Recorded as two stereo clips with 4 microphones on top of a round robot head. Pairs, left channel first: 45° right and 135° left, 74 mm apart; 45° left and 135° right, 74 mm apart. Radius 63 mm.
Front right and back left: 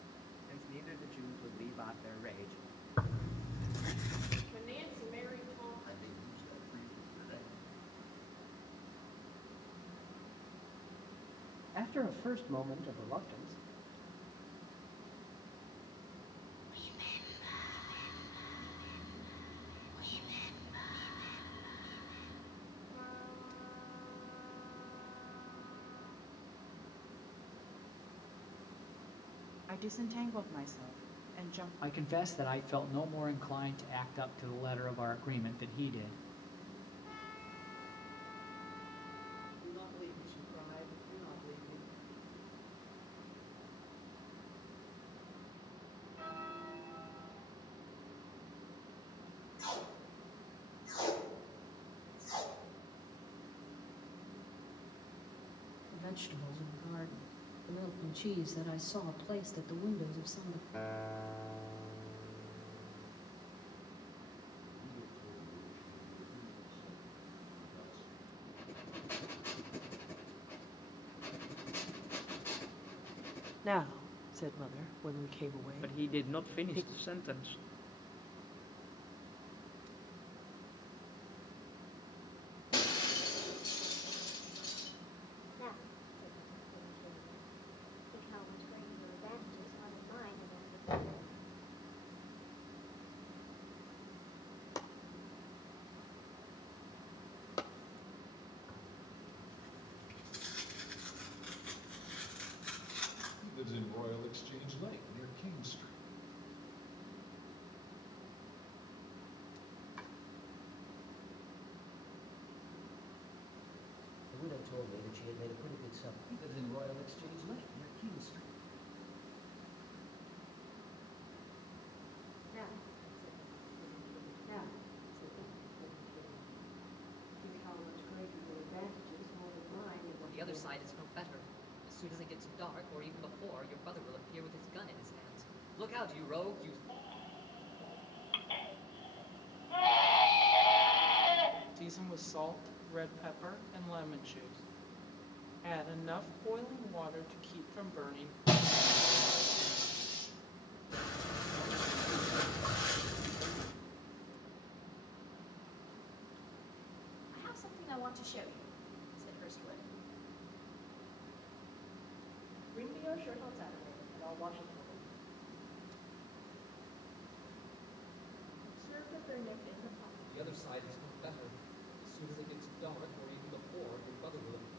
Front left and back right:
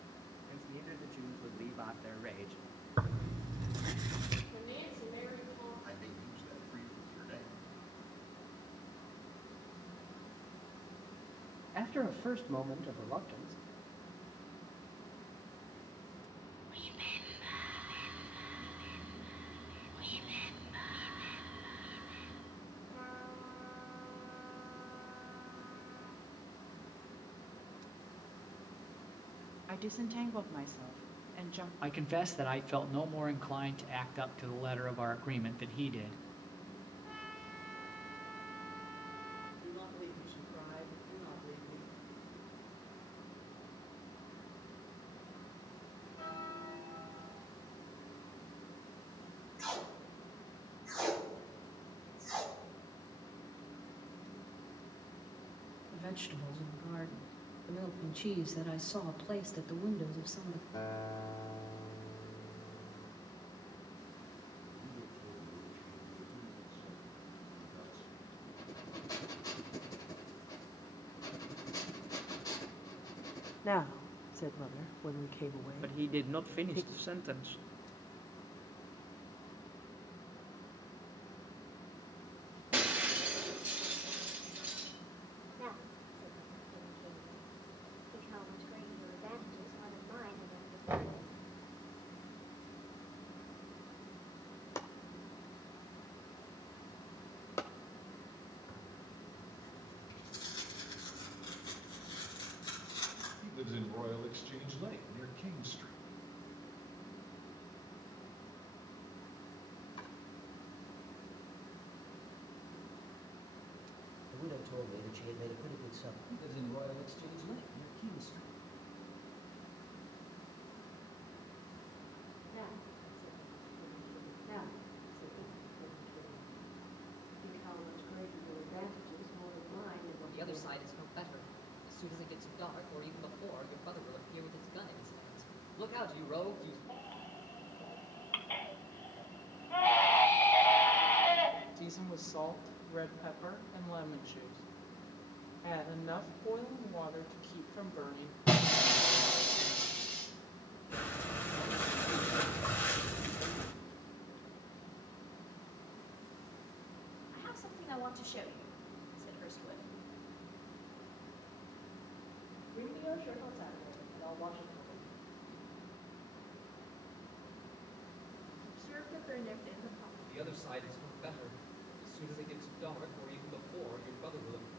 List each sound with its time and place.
0.5 s a man speaking: 125° right, 1.7 m; by 2.9 s 35° right, 1.4 m
3.0 s tearing paper: 100° right, 1.2 m
4.5 s a woman speaking: 20° left, 8.5 m
5.8 s a man speaking: 55° right, 6 m
11.7 s a man speaking: 160° left, 1.1 m
16.4 s whispering: 70° right, 1.2 m
22.9 s a trumpet: 35° right, 6.5 m
29.7 s a woman speaking: 170° left, 1.1 m
31.8 s a man speaking: 55° right, 1.1 m
37.0 s a trumpet: 30° right, 4 m
39.6 s a man speaking: 10° right, 9 m
46.2 s a bell: 70° left, 1.5 m
49.6 s tape being pulled: 35° right, 9 m
55.9 s a woman speaking: 30° right, 2.5 m
60.7 s a guitar: 25° left, 1.1 m
64.7 s a man speaking: 85° right, 3.5 m
68.4 s breathing: 10° left, 2 m
73.6 s a woman speaking: 50° left, 0.7 m
75.8 s a woman speaking: 95° right, 0.7 m
82.7 s breaking glass: 65° right, 7.5 m
85.6 s a woman speaking: 60° right, 2.5 m
90.9 s knocking: 75° right, 2.5 m
94.8 s chopping: 5° right, 1.0 m
98.7 s tearing paper: 30° left, 4 m
103.4 s a man speaking: 70° right, 2.5 m
110.0 s chopping: 55° left, 2.5 m
114.3 s a man speaking: 95° right, 2.5 m
116.3 s a man speaking: 65° left, 2.5 m
122.5 s a woman speaking: 15° left, 7.5 m
124.5 s a woman speaking: 10° right, 7.5 m
130.2 s a man speaking: 35° left, 2 m
136.9 s a baby crying: 15° right, 1.4 m
141.8 s a woman speaking: 35° left, 2 m
148.5 s breaking glass: 30° right, 5 m
150.9 s breathing: 15° right, 2 m
157.3 s a woman speaking: 5° right, 5 m
162.7 s a woman speaking: 40° left, 3 m
168.6 s a woman speaking: 35° right, 6.5 m
170.2 s a man speaking: 55° right, 10 m